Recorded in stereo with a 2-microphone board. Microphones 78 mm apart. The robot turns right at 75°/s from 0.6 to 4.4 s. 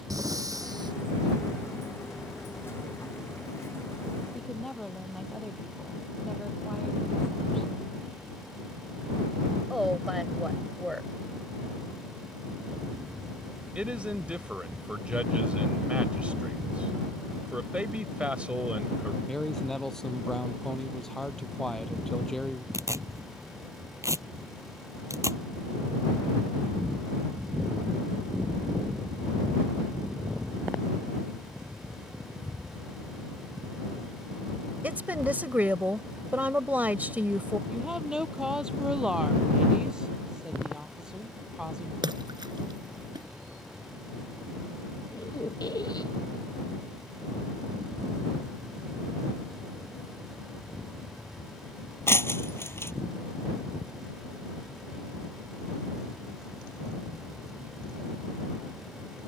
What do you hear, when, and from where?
0.1 s breathing: 50° right (ahead or behind); by 1.0 s 75° right (ahead or behind)
4.3 s a woman speaking: centre (ahead or behind); by 7.7 s 5° left (ahead or behind)
9.7 s a woman speaking: 5° right (ahead or behind)
13.8 s a man speaking: 15° right (ahead or behind)
19.3 s a man speaking: 5° left (ahead or behind)
22.7 s tearing paper: 40° right (ahead or behind)
34.8 s a woman speaking: 20° right (ahead or behind)
37.7 s a woman speaking: 10° right (ahead or behind)
42.0 s a splash: 75° right (ahead or behind)
45.1 s a squeak: 60° left (ahead or behind)
52.1 s breaking glass: 35° left (ahead or behind)